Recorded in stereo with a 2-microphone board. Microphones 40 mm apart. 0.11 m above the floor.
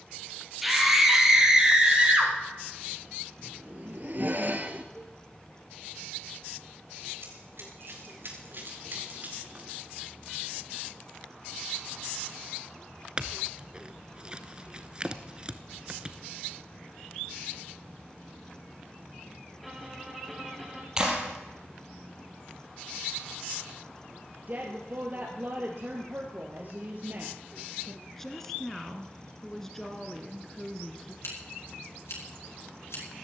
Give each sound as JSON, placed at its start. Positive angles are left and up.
{"t": 0.6, "sound": "a scream", "side_deg": 0, "distance_m": 3.5}
{"t": 3.4, "sound": "a zipper", "side_deg": -50, "distance_m": 1.5}
{"t": 4.9, "sound": "a cowbell", "side_deg": -15, "distance_m": 8.0}
{"t": 7.2, "sound": "running footsteps", "side_deg": -65, "distance_m": 6.5}
{"t": 13.2, "sound": "a clink", "side_deg": -25, "distance_m": 0.8}
{"t": 19.6, "sound": "a violin", "side_deg": 0, "distance_m": 3.5}
{"t": 21.0, "sound": "a clap", "side_deg": -15, "distance_m": 2.5}
{"t": 24.5, "sound": "a woman speaking", "side_deg": -45, "distance_m": 2.0}
{"t": 27.9, "sound": "a woman speaking", "side_deg": 5, "distance_m": 1.2}
{"t": 31.2, "sound": "scissors", "side_deg": 80, "distance_m": 6.5}